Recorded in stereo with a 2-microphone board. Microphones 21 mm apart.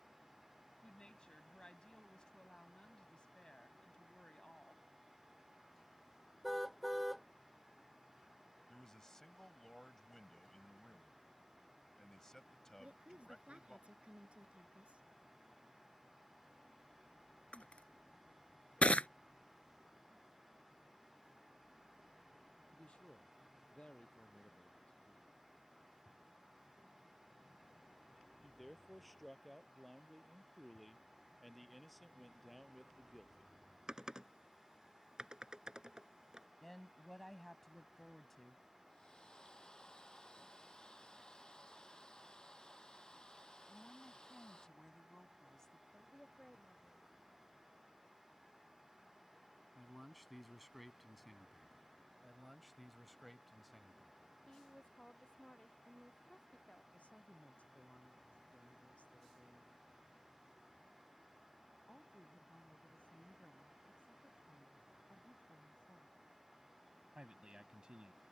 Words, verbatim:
Good-natured, her ideal was to allow none to despair, and to worry all. There was a single large window in the room, and they set the tub directly above it. Coming to the campus. To be sure, very formidable. He therefore struck out blindly and cruelly, and the innocent went down with the guilty. Then what I have to look forward to. When I came to where the rope was, the Don't be afraid, Mother. At lunch, these were scraped and sandpapered. At lunch, these were scraped and sandpapered. He was called the smartest and most practical. I saw him multiple on the readers that are going on. All three had gone over the same ground, except for Tom, and his son himself. Privately, I continued.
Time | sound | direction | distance
0.8 | a woman speaking | 45° left (ahead or behind) | ?
6.4 | a car horn | 10° right (ahead or behind) | ?
8.7 | a man speaking | 25° left (ahead or behind) | ?
12.8 | a woman speaking | 65° right (ahead or behind) | ?
17.5 | crushing | 80° left | ?
22.7 | a man speaking | 55° left (ahead or behind) | ?
28.4 | a man speaking | 5° left (ahead or behind) | ?
33.9 | typing on a keyboard | 35° right (ahead or behind) | ?
36.6 | a woman speaking | 15° left (ahead or behind) | ?
38.9 | a hair dryer | 35° left (ahead or behind) | ?
43.7 | a woman speaking | 25° left (ahead or behind) | ?
45.9 | a woman speaking | 30° left (ahead or behind) | ?
49.8 | a man speaking | centre (ahead or behind) | ?
52.2 | a man speaking | centre (ahead or behind) | ?
54.5 | a woman speaking | 45° left (ahead or behind) | ?
56.9 | a woman speaking | 75° left (ahead or behind) | ?
61.9 | a woman speaking | 70° left (ahead or behind) | ?
67.2 | a man speaking | 45° right (ahead or behind) | ?